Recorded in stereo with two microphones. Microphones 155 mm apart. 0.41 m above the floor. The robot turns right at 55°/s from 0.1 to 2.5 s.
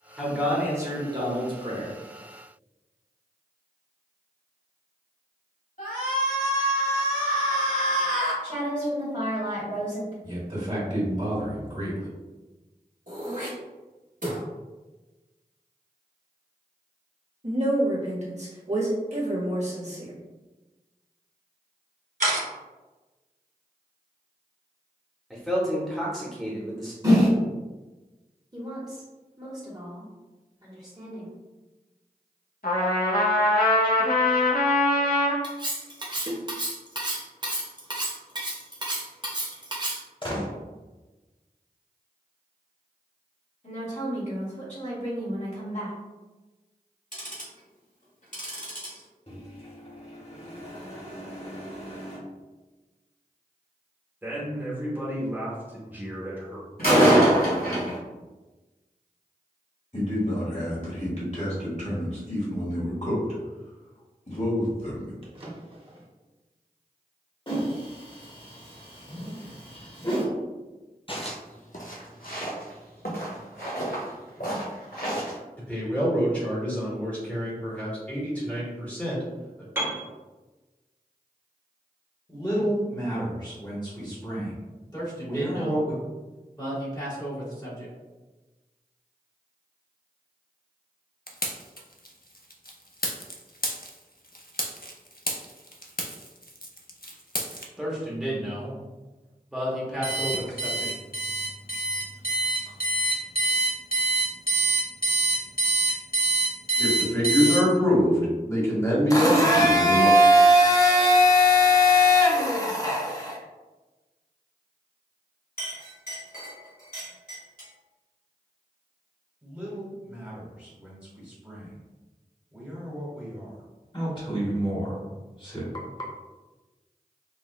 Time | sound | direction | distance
0.2 | a man speaking | straight behind | 0.9 m
5.8 | a shout | 60° left (ahead or behind) | 1.9 m
8.4 | a woman speaking | 30° right (ahead or behind) | 1.4 m
10.2 | a man speaking | 45° right (ahead or behind) | 1.7 m
13.1 | throat clearing | 55° right (ahead or behind) | 1.6 m
17.4 | a woman speaking | 45° right (ahead or behind) | 1.1 m
22.2 | a camera shutter | 60° right (ahead or behind) | 1.2 m
25.3 | a man speaking | centre (ahead or behind) | 0.8 m
27.0 | a whoosh | 25° right (ahead or behind) | 1.6 m
28.5 | a woman speaking | 25° right (ahead or behind) | 1.0 m
32.6 | a trumpet | 70° left (ahead or behind) | 0.7 m
35.4 | cutlery clinking | 30° right (ahead or behind) | 0.6 m
40.2 | a gunshot | 30° left (ahead or behind) | 0.7 m
43.6 | a woman speaking | 50° left (ahead or behind) | 1.7 m
47.1 | ticking | 55° left (ahead or behind) | 1.1 m
49.3 | a microwave | 40° left (ahead or behind) | 0.9 m
54.2 | a man speaking | 10° right (ahead or behind) | 0.7 m
56.8 | a door slam | 70° left (ahead or behind) | 1.3 m
59.9 | a man speaking | 50° left (ahead or behind) | 1.4 m
65.2 | a drawer | 35° right (ahead or behind) | 0.9 m
67.5 | a whoosh | 35° left (ahead or behind) | 1.0 m
71.1 | footsteps | 35° left (ahead or behind) | 0.5 m
75.6 | a man speaking | 10° left (ahead or behind) | 1.4 m
79.8 | a piano | 15° right (ahead or behind) | 0.9 m
82.3 | a man speaking | 25° left (ahead or behind) | 1.2 m
84.9 | a man speaking | 25° left (ahead or behind) | 1.5 m
91.3 | a pop | 70° left (ahead or behind) | 0.5 m
97.8 | a man speaking | 5° right (ahead or behind) | 0.8 m
100.0 | an alarm clock | 70° left (ahead or behind) | 0.8 m
106.8 | a man speaking | 20° left (ahead or behind) | 1.4 m
109.1 | a blender | 25° left (ahead or behind) | 0.5 m
115.6 | a clink | 70° left (ahead or behind) | 1.9 m
119.4 | a man speaking | 10° right (ahead or behind) | 1.2 m
123.9 | a man speaking | 35° left (ahead or behind) | 1.6 m
125.7 | frying | 25° left (ahead or behind) | 0.6 m